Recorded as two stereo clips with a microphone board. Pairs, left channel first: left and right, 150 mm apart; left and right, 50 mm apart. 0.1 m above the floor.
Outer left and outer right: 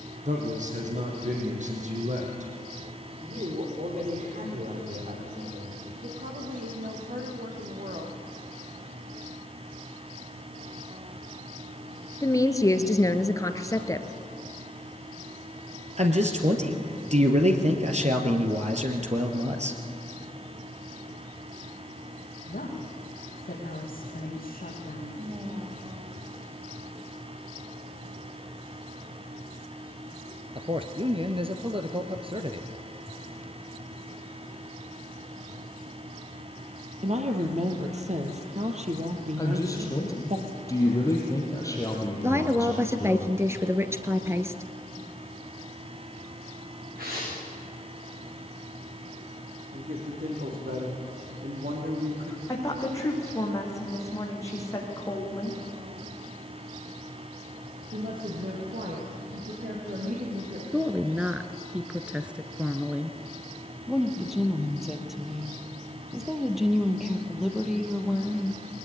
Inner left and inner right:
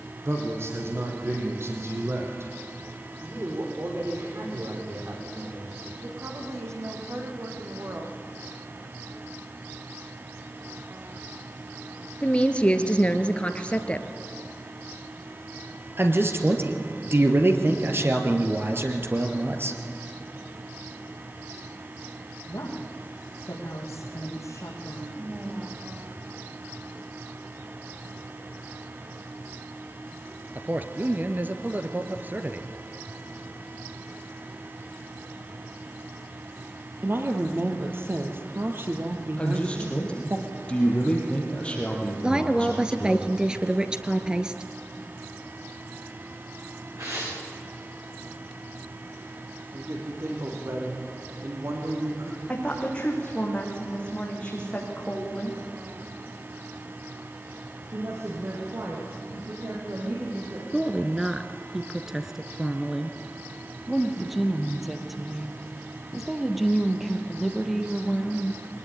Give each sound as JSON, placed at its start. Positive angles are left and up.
{"t": 0.2, "sound": "a man speaking", "side_deg": -55, "distance_m": 4.0}
{"t": 3.2, "sound": "a woman speaking", "side_deg": -60, "distance_m": 10.0}
{"t": 6.0, "sound": "a woman speaking", "side_deg": -70, "distance_m": 5.0}
{"t": 12.2, "sound": "a woman speaking", "side_deg": 20, "distance_m": 1.4}
{"t": 16.0, "sound": "a man speaking", "side_deg": -50, "distance_m": 2.5}
{"t": 22.5, "sound": "a woman speaking", "side_deg": 75, "distance_m": 4.5}
{"t": 25.2, "sound": "a woman speaking", "side_deg": -50, "distance_m": 5.5}
{"t": 30.6, "sound": "a man speaking", "side_deg": -40, "distance_m": 1.4}
{"t": 37.0, "sound": "a woman speaking", "side_deg": -50, "distance_m": 2.5}
{"t": 39.4, "sound": "a man speaking", "side_deg": 20, "distance_m": 3.5}
{"t": 42.2, "sound": "a woman speaking", "side_deg": -15, "distance_m": 1.3}
{"t": 47.0, "sound": "tearing paper", "side_deg": -80, "distance_m": 10.0}
{"t": 49.7, "sound": "a man speaking", "side_deg": -75, "distance_m": 5.0}
{"t": 52.5, "sound": "a woman speaking", "side_deg": 20, "distance_m": 6.0}
{"t": 57.9, "sound": "a woman speaking", "side_deg": -70, "distance_m": 5.5}
{"t": 60.7, "sound": "a woman speaking", "side_deg": -10, "distance_m": 1.1}
{"t": 63.9, "sound": "a woman speaking", "side_deg": 0, "distance_m": 2.5}